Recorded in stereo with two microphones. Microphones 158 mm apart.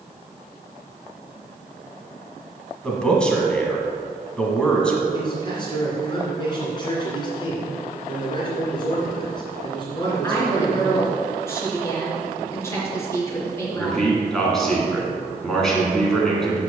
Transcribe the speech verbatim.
The books are there. The words are. He's pastor of a Congregational Church in East Cape, and the regiment is organized. It was one of I know the girl, she began, and checked the speech with a faint laugh. Repeat, top secret. Martian fever incubus.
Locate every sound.
2.8 s a man speaking: 5° left (ahead or behind), 1.6 m
5.1 s a man speaking: 30° left (ahead or behind), 2.5 m
10.1 s a woman speaking: 15° left (ahead or behind), 3.5 m
13.8 s a man speaking: 5° left (ahead or behind), 2.5 m